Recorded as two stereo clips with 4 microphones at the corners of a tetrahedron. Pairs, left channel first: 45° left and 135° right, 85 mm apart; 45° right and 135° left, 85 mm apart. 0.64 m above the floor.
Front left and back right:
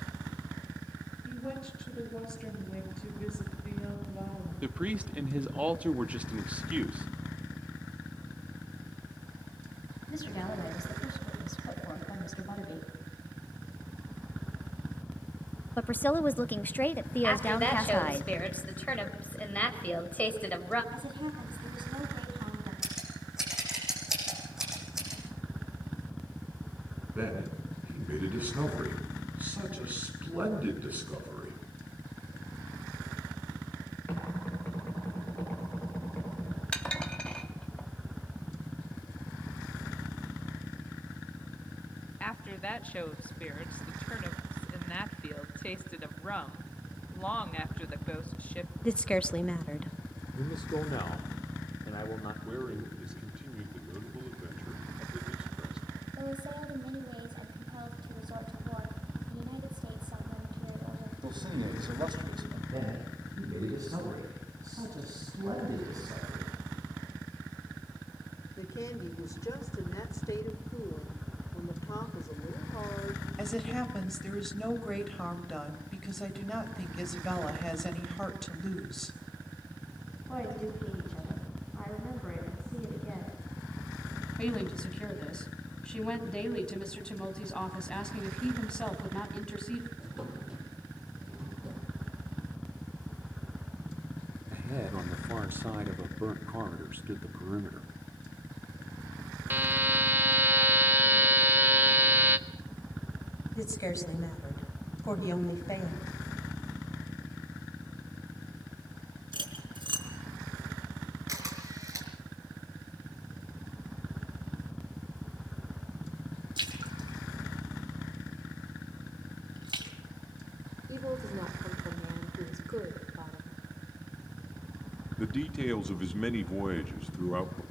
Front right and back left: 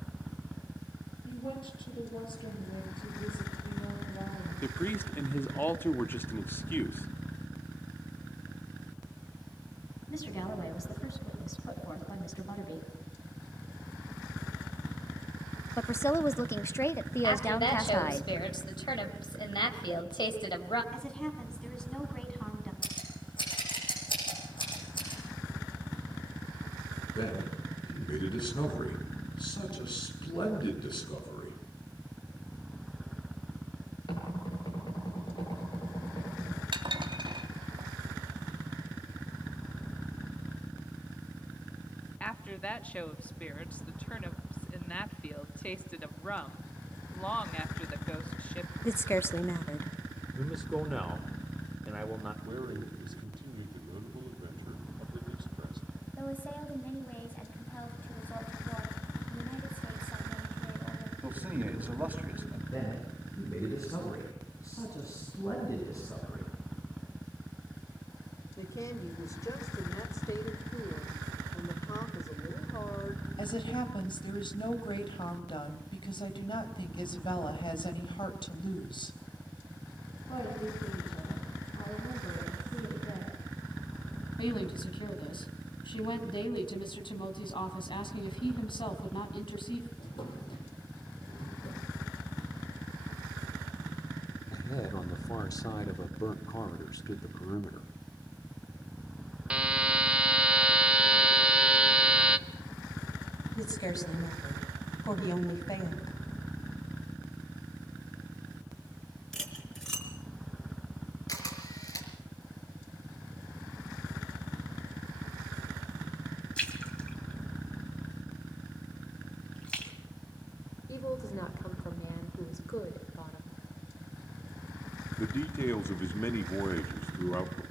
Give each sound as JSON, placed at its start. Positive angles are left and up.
{"t": 1.2, "sound": "a woman speaking", "azimuth_deg": -35, "distance_m": 10.0}
{"t": 4.6, "sound": "a man speaking", "azimuth_deg": -75, "distance_m": 1.1}
{"t": 10.1, "sound": "a woman speaking", "azimuth_deg": 0, "distance_m": 6.5}
{"t": 15.8, "sound": "a woman speaking", "azimuth_deg": -10, "distance_m": 0.6}
{"t": 17.2, "sound": "a woman speaking", "azimuth_deg": -25, "distance_m": 4.0}
{"t": 20.9, "sound": "a woman speaking", "azimuth_deg": -125, "distance_m": 4.0}
{"t": 22.8, "sound": "scissors", "azimuth_deg": -55, "distance_m": 9.0}
{"t": 27.1, "sound": "a man speaking", "azimuth_deg": -65, "distance_m": 8.0}
{"t": 34.1, "sound": "knocking", "azimuth_deg": -20, "distance_m": 7.5}
{"t": 36.7, "sound": "dishes clattering", "azimuth_deg": 120, "distance_m": 3.0}
{"t": 42.2, "sound": "a woman speaking", "azimuth_deg": 0, "distance_m": 1.1}
{"t": 48.8, "sound": "a woman speaking", "azimuth_deg": -20, "distance_m": 0.7}
{"t": 50.4, "sound": "a man speaking", "azimuth_deg": 50, "distance_m": 1.6}
{"t": 52.5, "sound": "a man speaking", "azimuth_deg": 140, "distance_m": 2.5}
{"t": 56.2, "sound": "a woman speaking", "azimuth_deg": -115, "distance_m": 4.5}
{"t": 61.2, "sound": "a man speaking", "azimuth_deg": -155, "distance_m": 3.0}
{"t": 62.7, "sound": "a man speaking", "azimuth_deg": -95, "distance_m": 7.0}
{"t": 68.6, "sound": "a woman speaking", "azimuth_deg": 0, "distance_m": 2.5}
{"t": 73.4, "sound": "a woman speaking", "azimuth_deg": -45, "distance_m": 3.5}
{"t": 80.3, "sound": "a woman speaking", "azimuth_deg": -40, "distance_m": 5.5}
{"t": 84.4, "sound": "a woman speaking", "azimuth_deg": -35, "distance_m": 4.0}
{"t": 90.0, "sound": "a drawer", "azimuth_deg": -55, "distance_m": 5.5}
{"t": 94.5, "sound": "a man speaking", "azimuth_deg": -75, "distance_m": 1.4}
{"t": 99.5, "sound": "a buzzer", "azimuth_deg": -165, "distance_m": 1.2}
{"t": 103.5, "sound": "a woman speaking", "azimuth_deg": -5, "distance_m": 3.5}
{"t": 109.3, "sound": "cutlery clinking", "azimuth_deg": -130, "distance_m": 4.5}
{"t": 111.3, "sound": "a camera shutter", "azimuth_deg": -90, "distance_m": 5.0}
{"t": 116.6, "sound": "a splash", "azimuth_deg": -120, "distance_m": 3.5}
{"t": 120.9, "sound": "a woman speaking", "azimuth_deg": -90, "distance_m": 2.5}
{"t": 125.2, "sound": "a man speaking", "azimuth_deg": -35, "distance_m": 1.3}